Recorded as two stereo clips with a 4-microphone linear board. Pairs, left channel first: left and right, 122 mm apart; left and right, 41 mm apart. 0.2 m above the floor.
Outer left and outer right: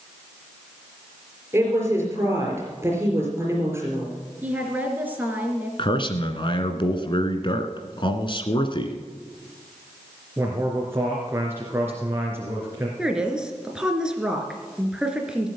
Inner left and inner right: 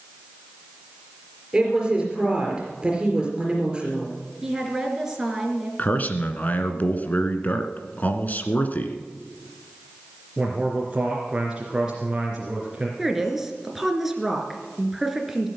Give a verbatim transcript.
It was his pride that he was unemotional. He had read the sign. Carson and I are both very dark, almost swarthy. One horrible thought glanced across the minds of both. Here it is, upon this rock, in perfect condition.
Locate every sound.
1.5 s a woman speaking: 20° right (ahead or behind), 4.5 m
4.4 s a woman speaking: 15° right (ahead or behind), 3.5 m
5.8 s a man speaking: 45° left (ahead or behind), 1.8 m
10.4 s a man speaking: 20° right (ahead or behind), 2.5 m
13.0 s a woman speaking: 5° right (ahead or behind), 2.5 m